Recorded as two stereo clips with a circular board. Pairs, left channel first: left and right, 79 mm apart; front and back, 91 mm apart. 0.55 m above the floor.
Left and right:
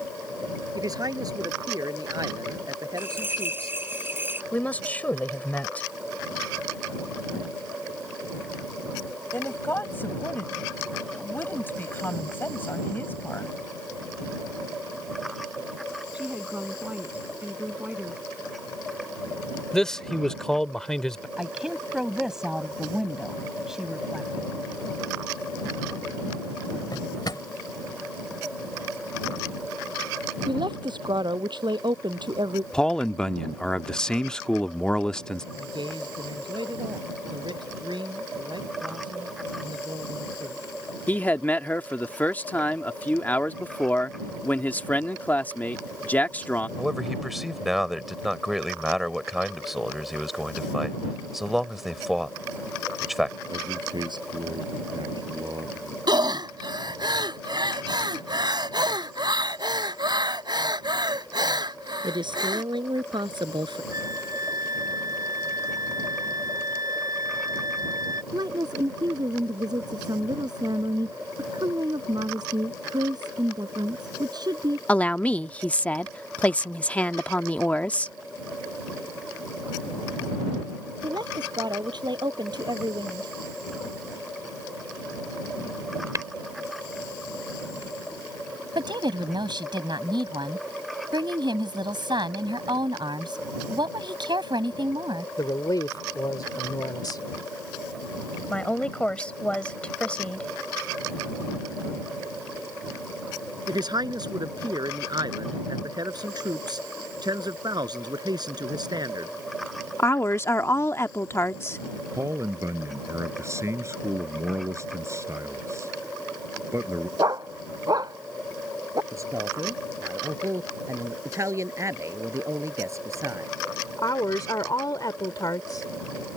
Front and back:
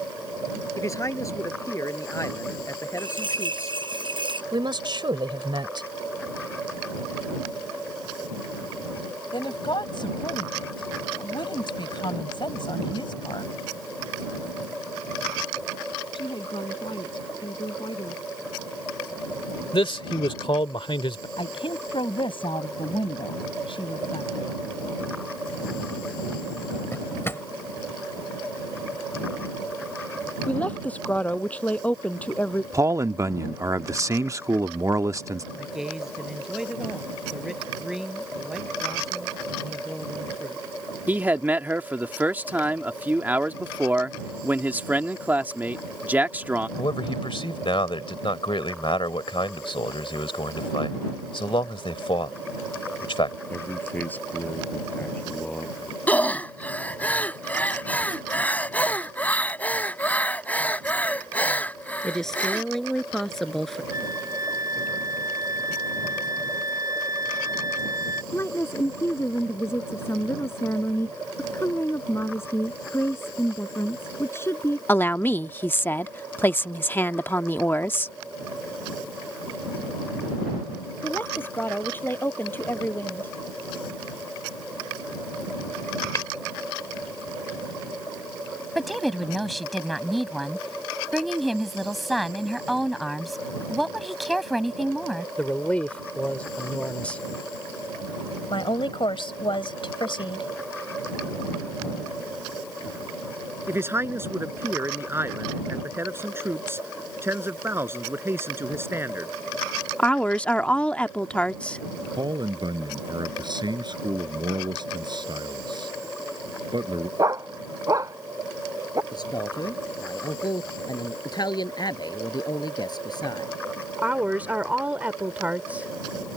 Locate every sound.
0.8 s a man speaking: 55° right
3.0 s a bell: 150° right
4.5 s a woman speaking: 160° left
9.3 s a woman speaking: 30° left
16.1 s a woman speaking: 20° right
19.7 s a man speaking: 10° left
21.4 s a woman speaking: 5° right
26.9 s a drawer: 65° left
30.5 s a woman speaking: 75° right
32.7 s a man speaking: 165° left
35.5 s a man speaking: 95° right
41.1 s a man speaking: 130° left
46.8 s a man speaking: 5° right
53.5 s a man speaking: 70° right
56.1 s breathing: 70° right
62.0 s a woman speaking: 85° right
63.9 s a flute: 130° right
68.3 s a woman speaking: 60° right
74.9 s a woman speaking: 40° left
81.0 s a woman speaking: 65° right
86.2 s tapping: 50° right
88.8 s a woman speaking: 90° right
95.4 s a man speaking: 75° left
98.5 s a woman speaking: 15° left
103.7 s a man speaking: 115° right
110.0 s a woman speaking: 70° left
112.1 s a man speaking: 140° right
117.2 s a dog barking: 125° right
119.1 s a man speaking: 40° right
124.0 s a woman speaking: 110° left